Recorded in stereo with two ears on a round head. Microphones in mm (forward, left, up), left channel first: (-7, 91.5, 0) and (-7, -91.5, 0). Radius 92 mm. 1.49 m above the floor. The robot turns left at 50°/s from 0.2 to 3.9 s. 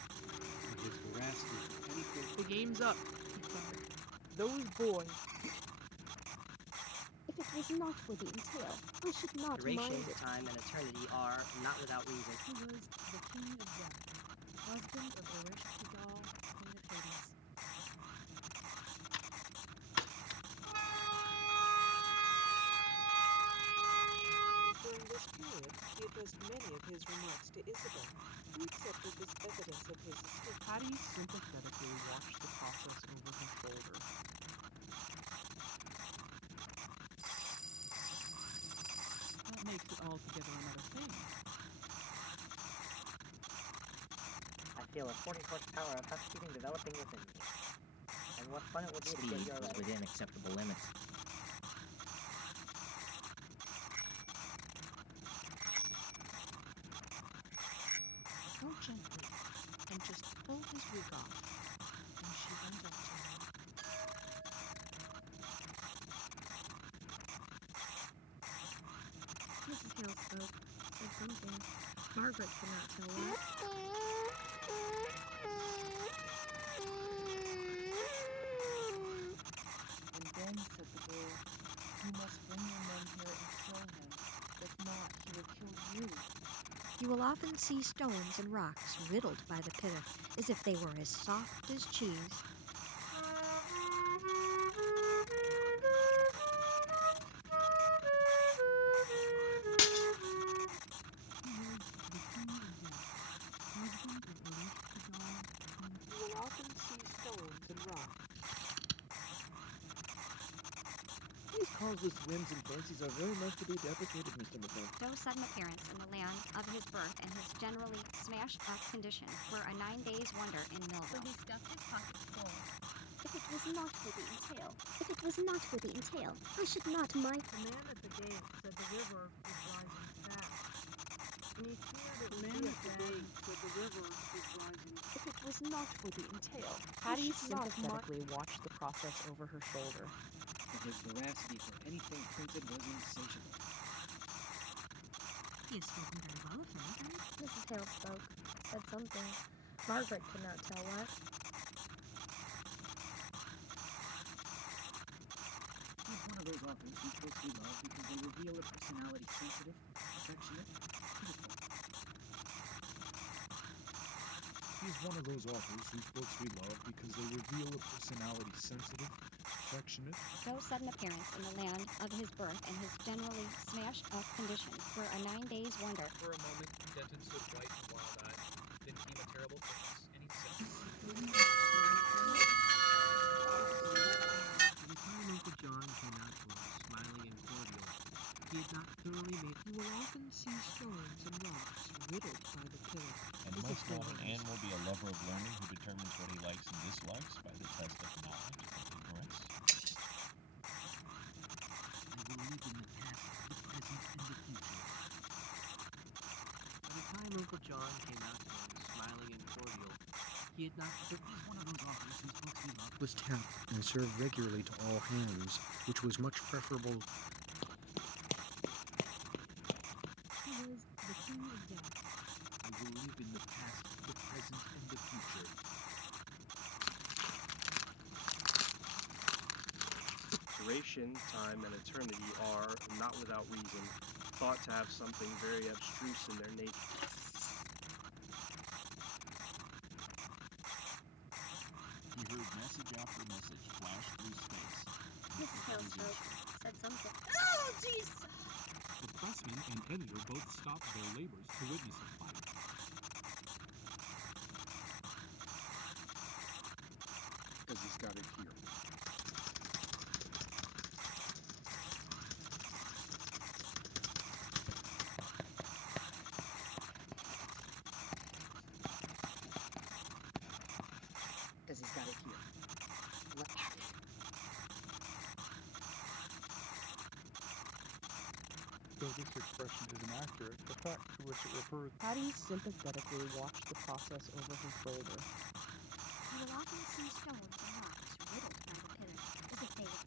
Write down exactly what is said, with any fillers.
and his veracity petty fish. The game's up, he cried. Those boys. If it was not for the entail, I should not Duration, mind it. Time, and eternity are not without reason. He was the king of Zen, husband of Eresh Kigal, queen of Hades. During this period, he addressed many of his remarks to Isabel, who accepted this evidence of his esteem. Patty sympathetically watched the process over her shoulder. That makes it altogether another thing. I feel a forty horsepower of housekeeping developing within me. And what fun it will be Speed to get your letter. Within acceptable limits. Go gently and just pull his wig off. And she went up to him. Missus Hale spoke, said something. Margaret could not tell what. And then, said the girl, you must bring your men here and kill him. If not, he will kill you. You will often see stones and rocks riddled by the Piddock as if they were as soft as cheese. He was the king of Zen, husband of Eresh Kigal, queen of... You will often see stones and rocks. These causeless whims and fancies are very much to be deprecated, Mister Macbeth. Stowe's sudden appearance in the land of his birth and his generally smashed-up condition were a nine days' wonder in Millville. So he stuffed his pockets full. If it was not for the entail, if it was not for the entail, I should not mind. The man at the gate said the river was rising fast, and he feared it the would be a bad... The man at the gate said the river was rising. If it was not for the entail, Patty sympathetically watched the process over her shoulder. But his veracity for anything printed was insatiable. He has spoken very well of her, very... Missus Hale spoke, said something. Margaret could not tell what. He is one of those authors whose books we love because they reveal a personality sensitive, affectionate, pitiful. He is one of those authors whose books we love because they reveal a personality sensitive, affectionate. Stowe's sudden appearance in the land of his birth and his generally smashed-up condition were a nine days' wonder. For a moment, Denton stood white and wild-eyed. Then came a terrible faintness, and he said... By the time Uncle John came out to him, smiling and cordial, he had not thoroughly made... You will often see stones and rocks riddled by the Piddock. And must not an animal be a lover of learning who determines what he likes and dislikes by the test of knowledge and ignorance? I will live in the past, the present, and the future. By the time Uncle John came out to him, smiling and cordial, he had not... He is one of those authors whose books we love. Was tapped and served regularly to all hands, which was much preferable. He was the king of Zen. I will live in the past, the present, and the future. Duration, time, and eternity are, not without reason, thought to have something very abstruse in their nature. He heard message after message flash through space. Missus Hale spoke, said something. Oh, jeez! The pressman and editor both stopped their labors to witness a fight. Because he's got it here. Because he's got it here. Let Though this expression is inaccurate, the fact to which it refers... Patty sympathetically watched the process over her shoulder. You will often see stones and rocks riddled by the Piddock, as if they were...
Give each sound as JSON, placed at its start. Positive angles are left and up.
{"t": 0.7, "sound": "a man speaking", "azimuth_deg": 65}
{"t": 2.4, "sound": "a woman speaking", "side_deg": -90}
{"t": 5.3, "sound": "a gasp", "side_deg": -15}
{"t": 7.3, "sound": "a woman speaking", "side_deg": 15}
{"t": 9.6, "sound": "a man speaking", "side_deg": 75}
{"t": 12.5, "sound": "a woman speaking", "side_deg": -60}
{"t": 19.1, "sound": "typing on a keyboard", "side_deg": 65}
{"t": 20.6, "sound": "a siren", "side_deg": -85}
{"t": 24.8, "sound": "a woman speaking", "side_deg": -30}
{"t": 30.6, "sound": "a woman speaking", "side_deg": -75}
{"t": 37.2, "sound": "a bell", "side_deg": -5}
{"t": 39.5, "sound": "a woman speaking", "side_deg": -65}
{"t": 44.8, "sound": "a man speaking", "side_deg": 10}
{"t": 49.0, "sound": "a man speaking", "side_deg": 55}
{"t": 53.6, "sound": "a bicycle bell", "side_deg": -10}
{"t": 58.6, "sound": "a woman speaking", "side_deg": 65}
{"t": 63.8, "sound": "a chime", "side_deg": -55}
{"t": 69.7, "sound": "a woman speaking", "side_deg": -40}
{"t": 73.2, "sound": "a squeak", "side_deg": 5}
{"t": 80.1, "sound": "a woman speaking", "side_deg": -45}
{"t": 87.0, "sound": "a woman speaking", "side_deg": -60}
{"t": 93.1, "sound": "a flute", "side_deg": -65}
{"t": 99.8, "sound": "breaking glass", "side_deg": 65}
{"t": 101.4, "sound": "a woman speaking", "side_deg": 75}
{"t": 106.1, "sound": "a woman speaking", "side_deg": 10}
{"t": 108.3, "sound": "scissors", "side_deg": -60}
{"t": 111.5, "sound": "a man speaking", "side_deg": 40}
{"t": 115.0, "sound": "a woman speaking", "side_deg": 75}
{"t": 121.1, "sound": "a woman speaking", "side_deg": 60}
{"t": 123.2, "sound": "a woman speaking", "side_deg": 10}
{"t": 125.0, "sound": "a woman speaking", "side_deg": -45}
{"t": 127.5, "sound": "a woman speaking", "side_deg": 70}
{"t": 132.3, "sound": "a woman speaking", "side_deg": 65}
{"t": 135.2, "sound": "a woman speaking", "side_deg": 10}
{"t": 137.0, "sound": "a woman speaking", "side_deg": 0}
{"t": 140.7, "sound": "a man speaking", "side_deg": 35}
{"t": 145.7, "sound": "a woman speaking", "side_deg": -65}
{"t": 147.4, "sound": "a woman speaking", "side_deg": 20}
{"t": 156.1, "sound": "a man speaking", "side_deg": -75}
{"t": 164.8, "sound": "a man speaking", "side_deg": 40}
{"t": 170.4, "sound": "a woman speaking", "side_deg": 25}
{"t": 176.2, "sound": "a man speaking", "side_deg": 50}
{"t": 180.6, "sound": "a chime", "side_deg": -45}
{"t": 184.8, "sound": "a man speaking", "side_deg": -60}
{"t": 189.7, "sound": "a woman speaking", "side_deg": 30}
{"t": 193.4, "sound": "a man speaking", "side_deg": -30}
{"t": 199.7, "sound": "breaking glass", "side_deg": -40}
{"t": 202.1, "sound": "a man speaking", "side_deg": -65}
{"t": 206.9, "sound": "a man speaking", "side_deg": -85}
{"t": 211.3, "sound": "a man speaking", "side_deg": -75}
{"t": 213.0, "sound": "a man speaking", "side_deg": -70}
{"t": 217.6, "sound": "running footsteps", "side_deg": 35}
{"t": 220.5, "sound": "a woman speaking", "side_deg": -30}
{"t": 222.6, "sound": "a man speaking", "side_deg": 70}
{"t": 226.8, "sound": "tearing paper", "side_deg": 85}
{"t": 230.6, "sound": "a man speaking", "side_deg": 75}
{"t": 236.9, "sound": "keys jangling", "side_deg": 55}
{"t": 242.2, "sound": "a man speaking", "side_deg": -25}
{"t": 245.4, "sound": "a woman speaking", "side_deg": 65}
{"t": 247.2, "sound": "a shout", "side_deg": 15}
{"t": 249.0, "sound": "a man speaking", "side_deg": -30}
{"t": 257.7, "sound": "a man speaking", "side_deg": 55}
{"t": 259.1, "sound": "typing on a keyboard", "side_deg": 60}
{"t": 265.2, "sound": "writing", "side_deg": 5}
{"t": 271.7, "sound": "a man speaking", "side_deg": 50}
{"t": 273.6, "sound": "whispering", "side_deg": -10}
{"t": 279.0, "sound": "a man speaking", "side_deg": 10}
{"t": 282.0, "sound": "a woman speaking", "side_deg": -20}
{"t": 286.3, "sound": "a woman speaking", "side_deg": 85}